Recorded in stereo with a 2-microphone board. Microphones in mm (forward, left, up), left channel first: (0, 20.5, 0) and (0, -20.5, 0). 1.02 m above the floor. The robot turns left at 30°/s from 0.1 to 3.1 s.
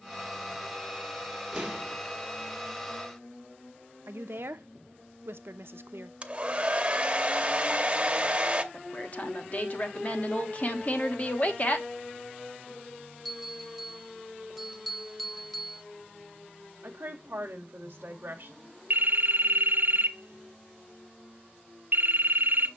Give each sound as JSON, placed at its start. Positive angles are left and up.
{"t": 1.5, "sound": "an explosion", "side_deg": -20, "distance_m": 3.0}
{"t": 4.1, "sound": "a woman speaking", "side_deg": -65, "distance_m": 0.7}
{"t": 6.2, "sound": "a hair dryer", "side_deg": -30, "distance_m": 0.7}
{"t": 8.7, "sound": "a woman speaking", "side_deg": 40, "distance_m": 1.2}
{"t": 13.2, "sound": "a bell", "side_deg": 0, "distance_m": 0.8}
{"t": 16.8, "sound": "a woman speaking", "side_deg": -50, "distance_m": 1.1}
{"t": 18.9, "sound": "a phone ringing", "side_deg": -45, "distance_m": 0.7}